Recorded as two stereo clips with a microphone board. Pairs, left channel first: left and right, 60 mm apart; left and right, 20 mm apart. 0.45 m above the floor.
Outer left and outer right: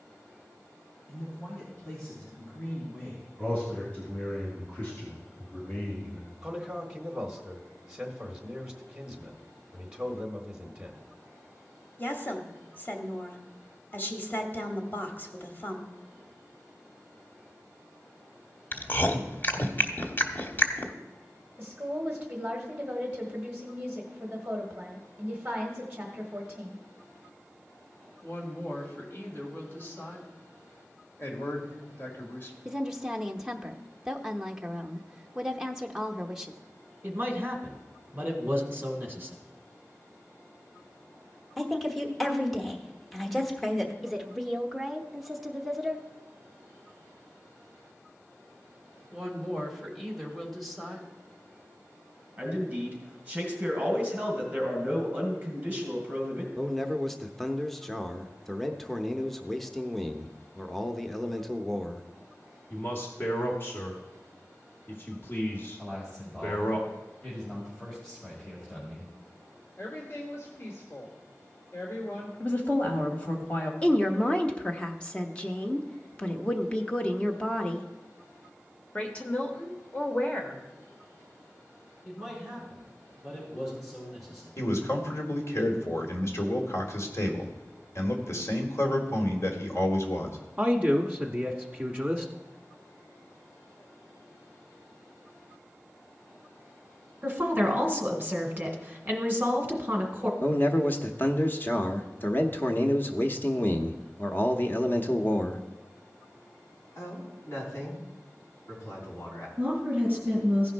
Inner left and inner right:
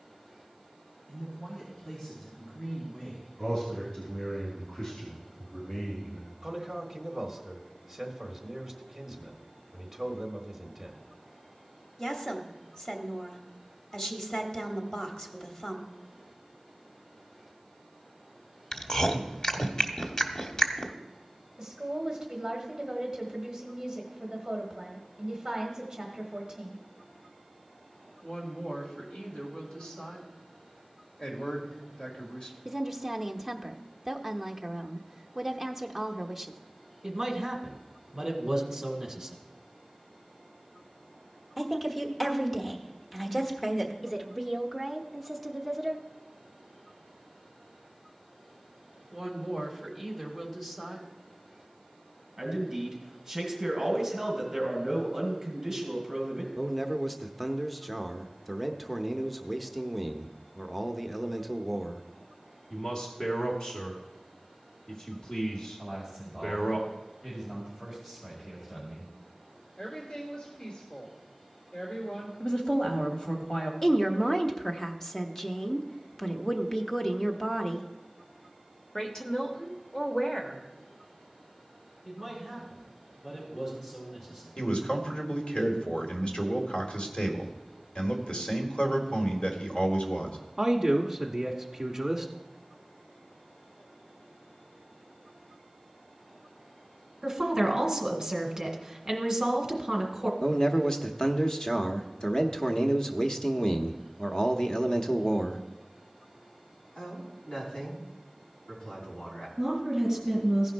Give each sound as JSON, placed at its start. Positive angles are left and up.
{"t": 1.1, "sound": "a man speaking", "side_deg": 15, "distance_m": 4.0}
{"t": 3.4, "sound": "a man speaking", "side_deg": 25, "distance_m": 2.5}
{"t": 6.4, "sound": "a man speaking", "side_deg": -15, "distance_m": 1.4}
{"t": 12.0, "sound": "a woman speaking", "side_deg": 30, "distance_m": 1.2}
{"t": 18.7, "sound": "chewing", "side_deg": 35, "distance_m": 0.8}
{"t": 21.6, "sound": "a woman speaking", "side_deg": -20, "distance_m": 1.5}
{"t": 28.2, "sound": "a woman speaking", "side_deg": 30, "distance_m": 2.5}
{"t": 31.2, "sound": "a man speaking", "side_deg": 35, "distance_m": 2.0}
{"t": 32.6, "sound": "a woman speaking", "side_deg": -10, "distance_m": 0.7}
{"t": 37.0, "sound": "a man speaking", "side_deg": -30, "distance_m": 1.6}
{"t": 41.6, "sound": "a woman speaking", "side_deg": 0, "distance_m": 1.3}
{"t": 44.0, "sound": "a woman speaking", "side_deg": -5, "distance_m": 0.9}
{"t": 49.1, "sound": "a woman speaking", "side_deg": 0, "distance_m": 1.9}
{"t": 52.4, "sound": "a man speaking", "side_deg": -25, "distance_m": 2.5}
{"t": 56.5, "sound": "a man speaking", "side_deg": 0, "distance_m": 0.7}
{"t": 62.7, "sound": "a man speaking", "side_deg": 35, "distance_m": 1.5}
{"t": 65.8, "sound": "a man speaking", "side_deg": 10, "distance_m": 2.5}
{"t": 69.8, "sound": "a woman speaking", "side_deg": 50, "distance_m": 1.4}
{"t": 72.4, "sound": "a woman speaking", "side_deg": 30, "distance_m": 2.0}
{"t": 73.8, "sound": "a woman speaking", "side_deg": 15, "distance_m": 0.9}
{"t": 79.0, "sound": "a woman speaking", "side_deg": 20, "distance_m": 1.2}
{"t": 82.0, "sound": "a man speaking", "side_deg": 5, "distance_m": 4.0}
{"t": 84.6, "sound": "a man speaking", "side_deg": 50, "distance_m": 1.7}
{"t": 90.6, "sound": "a man speaking", "side_deg": -25, "distance_m": 0.9}
{"t": 97.2, "sound": "a woman speaking", "side_deg": -30, "distance_m": 1.8}
{"t": 100.4, "sound": "a man speaking", "side_deg": 30, "distance_m": 0.8}
{"t": 107.0, "sound": "a man speaking", "side_deg": 40, "distance_m": 4.0}
{"t": 109.6, "sound": "a woman speaking", "side_deg": -25, "distance_m": 4.0}